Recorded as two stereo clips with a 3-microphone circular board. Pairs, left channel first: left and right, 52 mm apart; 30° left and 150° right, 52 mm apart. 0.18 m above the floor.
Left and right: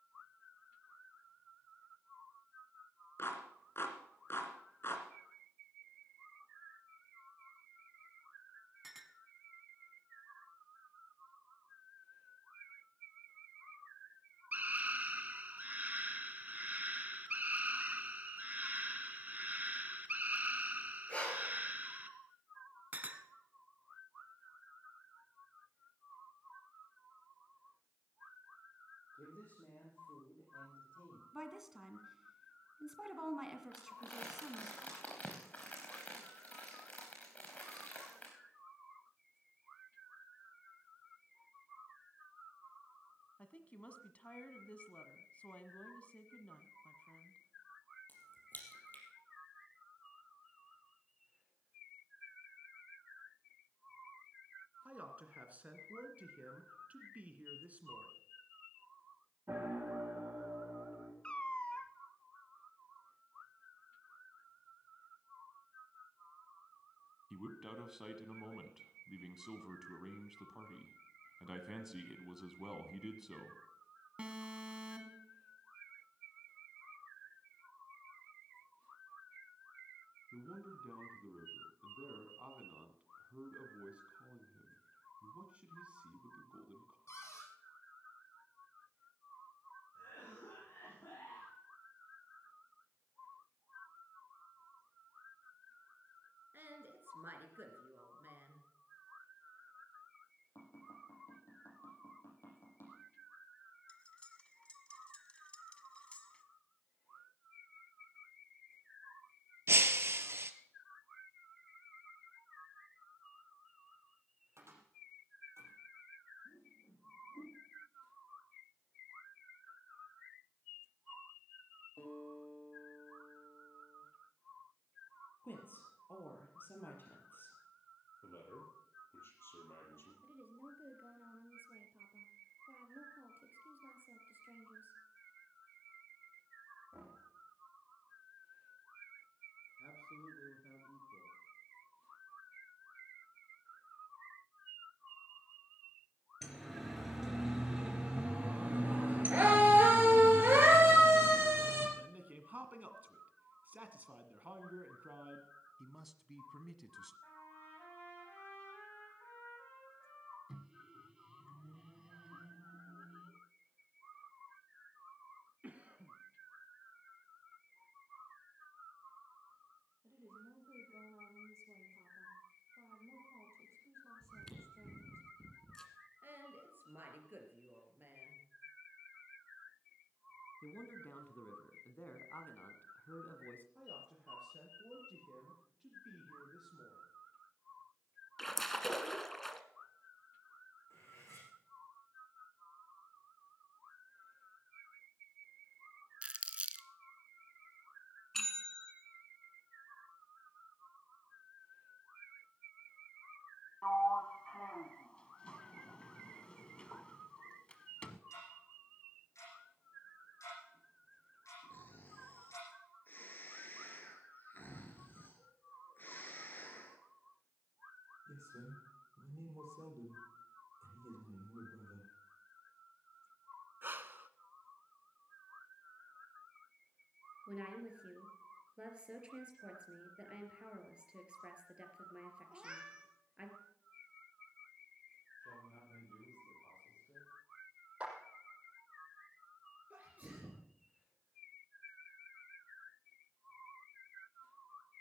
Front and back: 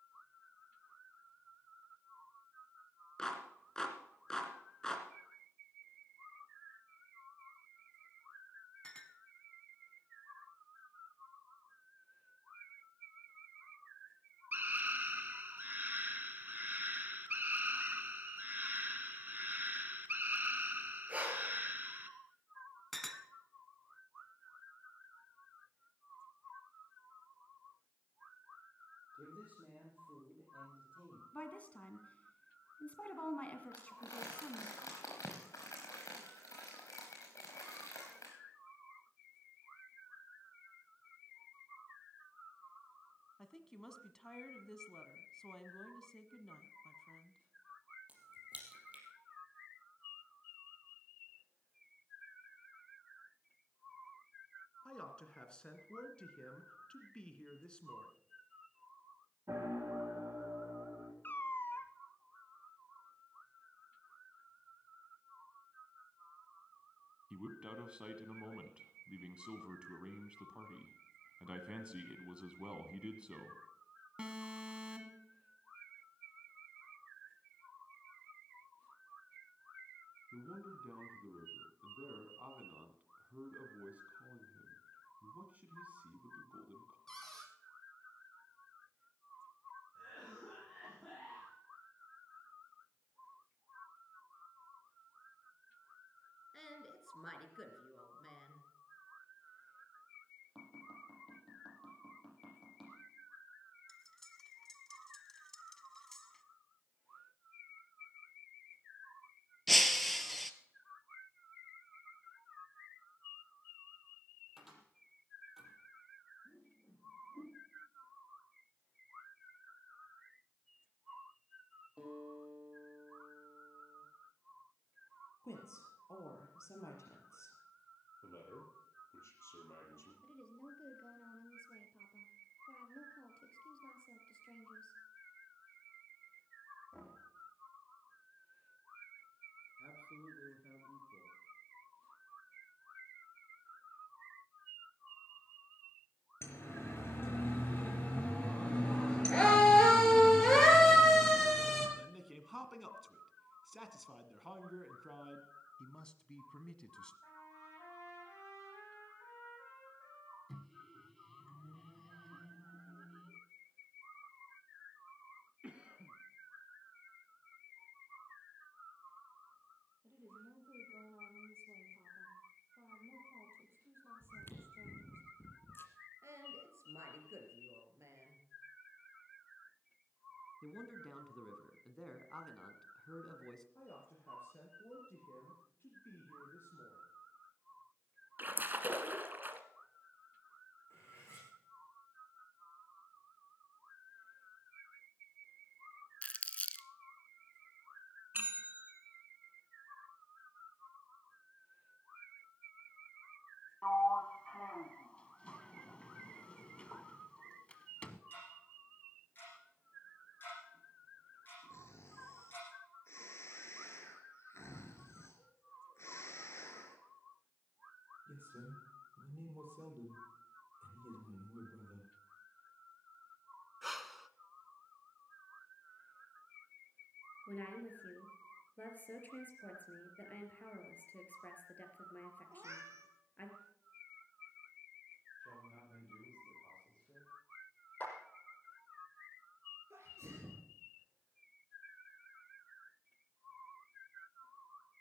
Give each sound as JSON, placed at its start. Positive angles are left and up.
{"t": 3.2, "sound": "a clap", "azimuth_deg": 105, "distance_m": 2.0}
{"t": 8.8, "sound": "a clink", "azimuth_deg": -10, "distance_m": 0.9}
{"t": 14.5, "sound": "a scream", "azimuth_deg": -125, "distance_m": 1.3}
{"t": 21.1, "sound": "breathing", "azimuth_deg": 150, "distance_m": 3.5}
{"t": 22.9, "sound": "a clink", "azimuth_deg": -55, "distance_m": 1.0}
{"t": 29.1, "sound": "a man speaking", "azimuth_deg": 130, "distance_m": 5.5}
{"t": 31.3, "sound": "a woman speaking", "azimuth_deg": -15, "distance_m": 1.9}
{"t": 33.7, "sound": "crumpling", "azimuth_deg": 30, "distance_m": 5.5}
{"t": 43.4, "sound": "a woman speaking", "azimuth_deg": 95, "distance_m": 1.1}
{"t": 48.1, "sound": "a crack", "azimuth_deg": 145, "distance_m": 3.5}
{"t": 54.9, "sound": "a man speaking", "azimuth_deg": -40, "distance_m": 2.0}
{"t": 59.5, "sound": "a piano", "azimuth_deg": -130, "distance_m": 4.5}
{"t": 61.2, "sound": "a cat meowing", "azimuth_deg": 35, "distance_m": 0.8}
{"t": 67.3, "sound": "a man speaking", "azimuth_deg": -150, "distance_m": 1.3}
{"t": 74.2, "sound": "an alarm", "azimuth_deg": -115, "distance_m": 1.6}
{"t": 80.3, "sound": "a man speaking", "azimuth_deg": -130, "distance_m": 1.7}
{"t": 87.1, "sound": "a cupboard door", "azimuth_deg": 110, "distance_m": 3.0}
{"t": 90.0, "sound": "a cough", "azimuth_deg": 115, "distance_m": 7.0}
{"t": 96.5, "sound": "a woman speaking", "azimuth_deg": -55, "distance_m": 3.0}
{"t": 100.5, "sound": "tapping", "azimuth_deg": 115, "distance_m": 7.5}
{"t": 103.9, "sound": "cutlery clinking", "azimuth_deg": 90, "distance_m": 0.8}
{"t": 109.7, "sound": "breaking glass", "azimuth_deg": -60, "distance_m": 0.9}
{"t": 114.6, "sound": "a cupboard door", "azimuth_deg": -65, "distance_m": 5.0}
{"t": 116.5, "sound": "a whoosh", "azimuth_deg": 70, "distance_m": 10.0}
{"t": 122.0, "sound": "a guitar", "azimuth_deg": 140, "distance_m": 6.0}
{"t": 125.4, "sound": "a woman speaking", "azimuth_deg": 45, "distance_m": 3.0}
{"t": 128.2, "sound": "a man speaking", "azimuth_deg": 55, "distance_m": 5.5}
{"t": 130.2, "sound": "a woman speaking", "azimuth_deg": -40, "distance_m": 3.0}
{"t": 136.9, "sound": "knocking", "azimuth_deg": -50, "distance_m": 6.5}
{"t": 139.8, "sound": "a man speaking", "azimuth_deg": 160, "distance_m": 2.5}
{"t": 146.4, "sound": "a siren", "azimuth_deg": 5, "distance_m": 4.0}
{"t": 152.0, "sound": "a man speaking", "azimuth_deg": -60, "distance_m": 1.7}
{"t": 155.8, "sound": "a man speaking", "azimuth_deg": -15, "distance_m": 1.1}
{"t": 157.2, "sound": "a trumpet", "azimuth_deg": 50, "distance_m": 6.5}
{"t": 160.5, "sound": "a microwave", "azimuth_deg": -45, "distance_m": 0.8}
{"t": 165.6, "sound": "a cough", "azimuth_deg": -105, "distance_m": 1.2}
{"t": 170.0, "sound": "a woman speaking", "azimuth_deg": -110, "distance_m": 5.0}
{"t": 174.2, "sound": "chewing", "azimuth_deg": 15, "distance_m": 1.8}
{"t": 176.2, "sound": "a woman speaking", "azimuth_deg": -135, "distance_m": 3.5}
{"t": 180.6, "sound": "a man speaking", "azimuth_deg": 105, "distance_m": 1.7}
{"t": 183.8, "sound": "a man speaking", "azimuth_deg": -10, "distance_m": 3.0}
{"t": 188.4, "sound": "a splash", "azimuth_deg": 175, "distance_m": 1.1}
{"t": 190.9, "sound": "cutlery clinking", "azimuth_deg": 70, "distance_m": 7.5}
{"t": 196.2, "sound": "crumpling", "azimuth_deg": -30, "distance_m": 0.6}
{"t": 198.3, "sound": "a bell", "azimuth_deg": 175, "distance_m": 1.8}
{"t": 203.8, "sound": "a sliding door", "azimuth_deg": 55, "distance_m": 1.0}
{"t": 208.3, "sound": "ticking", "azimuth_deg": 80, "distance_m": 10.0}
{"t": 211.7, "sound": "snoring", "azimuth_deg": 45, "distance_m": 2.0}
{"t": 218.3, "sound": "a man speaking", "azimuth_deg": -105, "distance_m": 5.5}
{"t": 223.8, "sound": "breathing", "azimuth_deg": -65, "distance_m": 0.7}
{"t": 227.5, "sound": "a woman speaking", "azimuth_deg": -25, "distance_m": 3.5}
{"t": 232.5, "sound": "a cat meowing", "azimuth_deg": -160, "distance_m": 2.0}
{"t": 235.4, "sound": "a man speaking", "azimuth_deg": 100, "distance_m": 7.5}
{"t": 238.0, "sound": "a clap", "azimuth_deg": -25, "distance_m": 5.5}
{"t": 239.9, "sound": "a sneeze", "azimuth_deg": -140, "distance_m": 2.5}